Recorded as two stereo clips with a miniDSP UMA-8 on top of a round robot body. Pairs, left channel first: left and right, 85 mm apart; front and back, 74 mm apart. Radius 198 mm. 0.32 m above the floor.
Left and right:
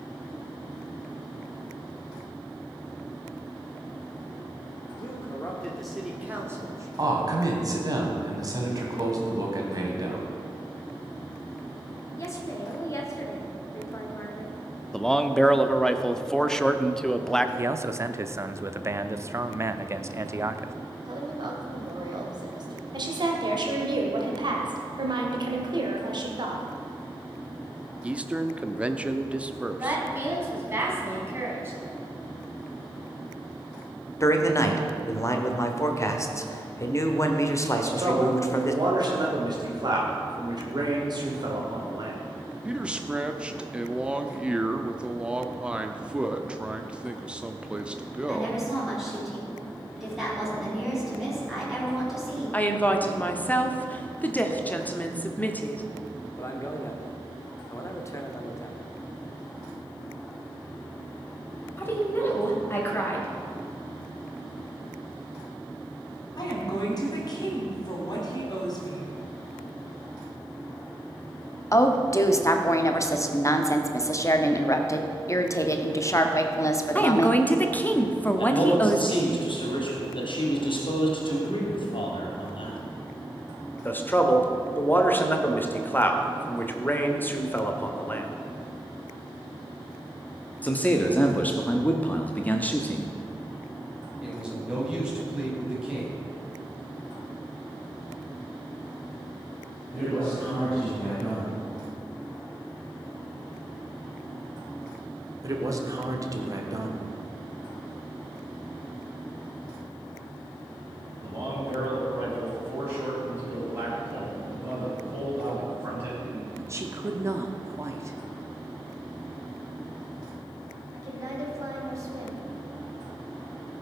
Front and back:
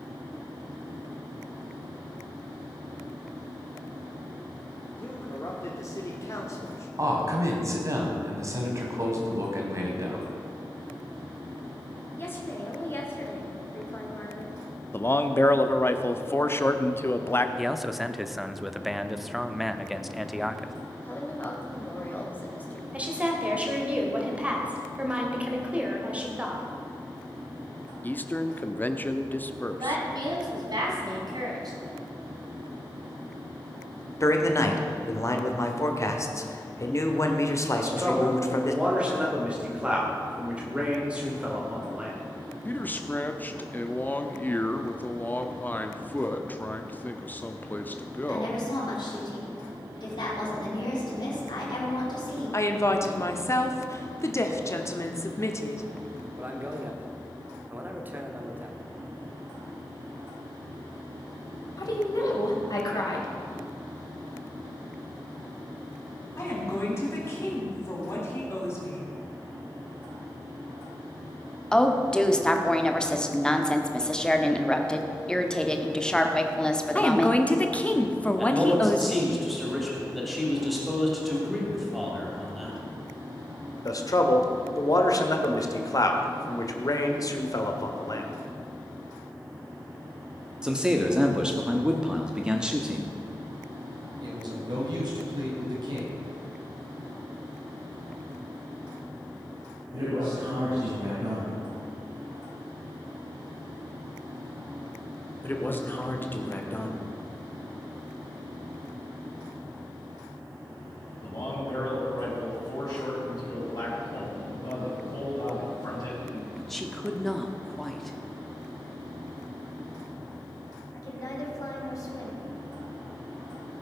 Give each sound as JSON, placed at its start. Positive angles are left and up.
{"t": 5.0, "sound": "a man speaking", "azimuth_deg": 55, "distance_m": 2.0}
{"t": 7.0, "sound": "a man speaking", "azimuth_deg": -135, "distance_m": 3.0}
{"t": 12.2, "sound": "a woman speaking", "azimuth_deg": 50, "distance_m": 1.7}
{"t": 14.9, "sound": "a man speaking", "azimuth_deg": 10, "distance_m": 1.0}
{"t": 17.6, "sound": "a man speaking", "azimuth_deg": -95, "distance_m": 0.9}
{"t": 21.1, "sound": "a woman speaking", "azimuth_deg": -65, "distance_m": 3.0}
{"t": 22.9, "sound": "a woman speaking", "azimuth_deg": -110, "distance_m": 2.5}
{"t": 28.0, "sound": "a man speaking", "azimuth_deg": -30, "distance_m": 1.1}
{"t": 29.8, "sound": "a woman speaking", "azimuth_deg": -155, "distance_m": 3.5}
{"t": 34.2, "sound": "a man speaking", "azimuth_deg": 40, "distance_m": 1.7}
{"t": 37.7, "sound": "a man speaking", "azimuth_deg": -110, "distance_m": 2.5}
{"t": 42.6, "sound": "a man speaking", "azimuth_deg": -25, "distance_m": 1.0}
{"t": 48.3, "sound": "a woman speaking", "azimuth_deg": -5, "distance_m": 4.5}
{"t": 52.5, "sound": "a woman speaking", "azimuth_deg": 25, "distance_m": 1.4}
{"t": 56.4, "sound": "a man speaking", "azimuth_deg": 125, "distance_m": 1.9}
{"t": 61.8, "sound": "a woman speaking", "azimuth_deg": 30, "distance_m": 3.0}
{"t": 66.4, "sound": "a woman speaking", "azimuth_deg": 50, "distance_m": 3.0}
{"t": 71.7, "sound": "a woman speaking", "azimuth_deg": 75, "distance_m": 1.5}
{"t": 77.0, "sound": "a woman speaking", "azimuth_deg": 45, "distance_m": 1.4}
{"t": 78.4, "sound": "a man speaking", "azimuth_deg": 90, "distance_m": 3.0}
{"t": 83.8, "sound": "a man speaking", "azimuth_deg": 25, "distance_m": 1.7}
{"t": 90.6, "sound": "a man speaking", "azimuth_deg": 120, "distance_m": 1.3}
{"t": 94.2, "sound": "a man speaking", "azimuth_deg": -170, "distance_m": 4.0}
{"t": 99.9, "sound": "a man speaking", "azimuth_deg": 170, "distance_m": 6.0}
{"t": 105.4, "sound": "a man speaking", "azimuth_deg": -55, "distance_m": 2.0}
{"t": 111.2, "sound": "a man speaking", "azimuth_deg": -30, "distance_m": 4.0}
{"t": 116.6, "sound": "a woman speaking", "azimuth_deg": -85, "distance_m": 1.1}
{"t": 120.9, "sound": "a woman speaking", "azimuth_deg": -40, "distance_m": 3.5}